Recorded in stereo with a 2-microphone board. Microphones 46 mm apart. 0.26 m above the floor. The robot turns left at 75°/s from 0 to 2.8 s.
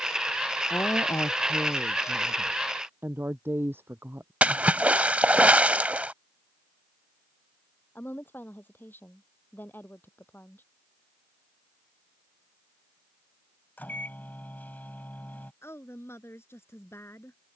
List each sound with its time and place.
0.7 s a woman speaking: 105° left; by 4.3 s 55° right
4.4 s a splash: 30° right (ahead or behind)
8.0 s a woman speaking: 45° left (ahead or behind)
13.8 s a microwave: 45° left (ahead or behind)
15.6 s a woman speaking: 70° left (ahead or behind)